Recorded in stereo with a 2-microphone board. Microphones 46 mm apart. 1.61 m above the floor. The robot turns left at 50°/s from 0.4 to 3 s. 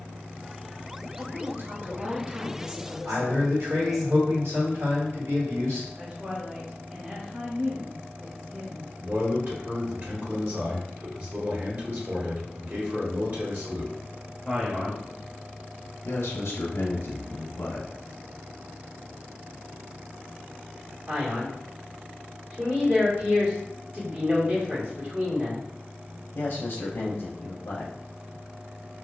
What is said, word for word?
I learned the trade, hoping sometime to be of use. By twilight, and at high noon, it is hidden. Roy looked at her with a twinkle in his eye, put his little hand to his forehead, and gave her a military salute. Hi, Aunt. Yes, Mister Pennington replied. Ion, to me there appears to be no difference between them. Yes, Mister Pennington, he replied.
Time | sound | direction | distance
1.2 | a woman speaking | 85° right | 1.0 m
3.0 | a man speaking | 70° right (ahead or behind) | 1.9 m
6.0 | a woman speaking | 20° right (ahead or behind) | 0.6 m
9.0 | a man speaking | 50° right (ahead or behind) | 1.5 m
14.5 | a man speaking | 5° right (ahead or behind) | 0.7 m
16.1 | a man speaking | 70° left (ahead or behind) | 0.7 m
21.1 | a man speaking | 35° right (ahead or behind) | 1.5 m
26.4 | a man speaking | 60° left (ahead or behind) | 0.6 m